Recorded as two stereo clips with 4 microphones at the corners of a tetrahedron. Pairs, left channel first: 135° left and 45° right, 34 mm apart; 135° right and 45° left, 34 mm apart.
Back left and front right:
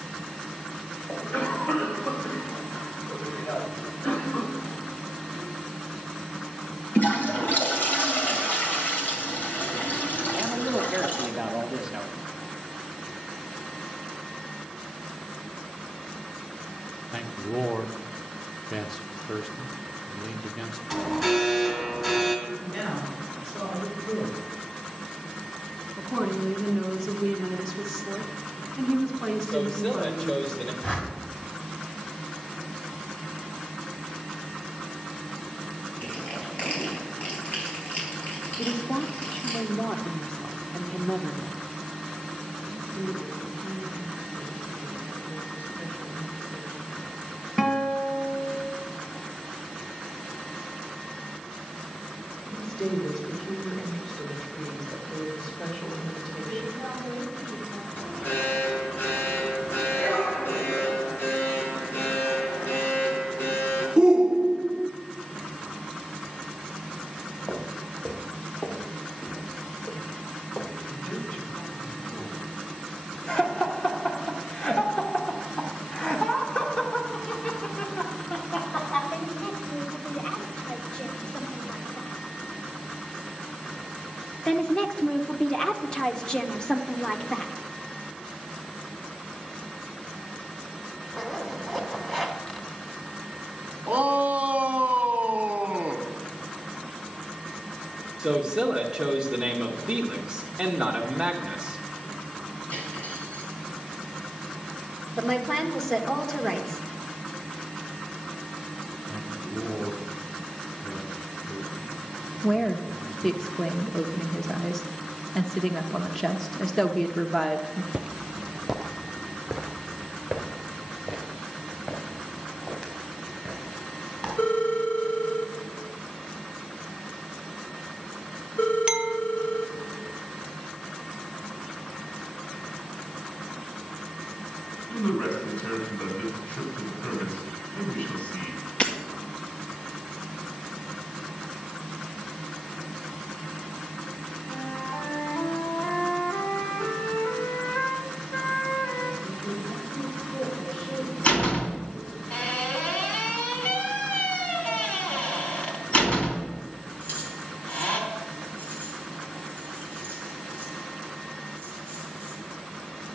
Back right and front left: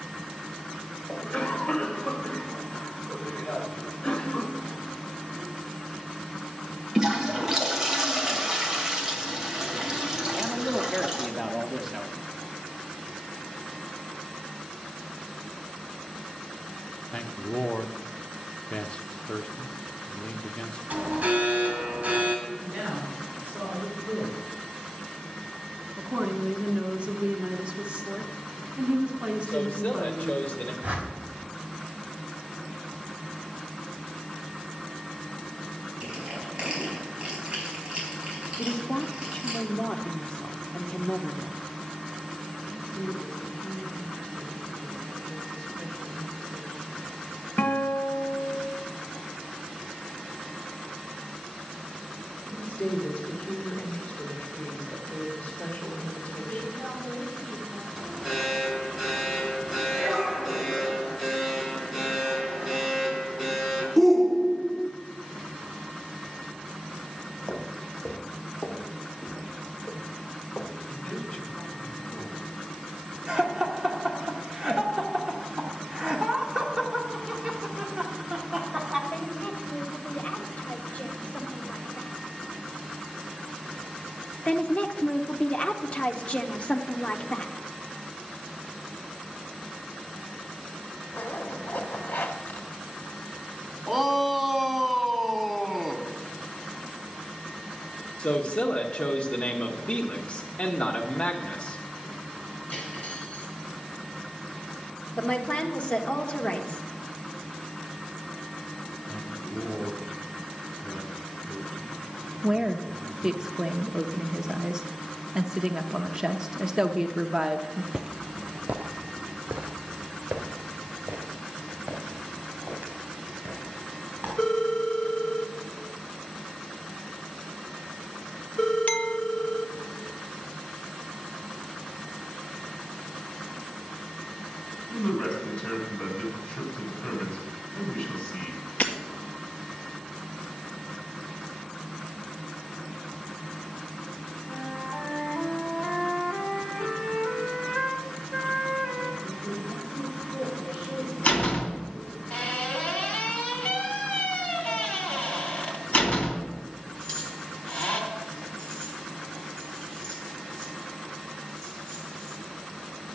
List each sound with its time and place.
1.1 s a cough: 165° left, 2 m
7.0 s a toilet flushing: 120° left, 2 m
10.3 s a man speaking: 20° right, 0.9 m
17.1 s a man speaking: 145° right, 0.8 m
20.9 s an alarm: 55° left, 2 m
22.5 s a man speaking: 90° left, 6.5 m
26.0 s a woman speaking: 75° left, 1.4 m
29.5 s a man speaking: 155° right, 2.0 m
30.8 s a whoosh: 90° left, 4 m
36.0 s crushing: 105° left, 5 m
38.6 s a woman speaking: straight behind, 0.8 m
42.6 s a woman speaking: 155° left, 4.5 m
47.6 s a guitar: 145° right, 2 m
52.5 s a woman speaking: 170° right, 2 m
56.5 s a woman speaking: 150° left, 7 m
58.0 s an alarm: 130° left, 3.5 m
64.0 s a shout: 65° right, 1.2 m
67.5 s footsteps: 175° right, 3.5 m; by 70.7 s 170° left, 1.7 m
70.9 s a man speaking: 175° left, 2.5 m
73.3 s laughter: 100° left, 1.7 m
79.1 s a woman speaking: 165° right, 2 m
84.5 s a woman speaking: 170° right, 0.9 m
91.1 s a zipper: 140° right, 1.3 m
93.9 s a shout: 35° right, 1.2 m
98.2 s a man speaking: 110° right, 1.2 m
102.7 s cutlery clinking: 175° left, 5 m
105.2 s a woman speaking: 150° right, 1.5 m
109.1 s a man speaking: straight behind, 4.5 m
112.4 s a woman speaking: 85° left, 0.7 m
117.9 s footsteps: 10° right, 0.6 m; by 124.3 s 75° left, 5 m
124.4 s a phone ringing: 160° left, 1.6 m
128.9 s a clink: 100° right, 0.8 m
134.9 s a man speaking: 175° left, 5 m
138.8 s breaking glass: 175° right, 1.9 m
144.5 s a flute: 125° left, 1.7 m
149.2 s a woman speaking: 85° left, 5 m
151.2 s a door slam: 175° left, 3 m
157.0 s keys jangling: 155° left, 5 m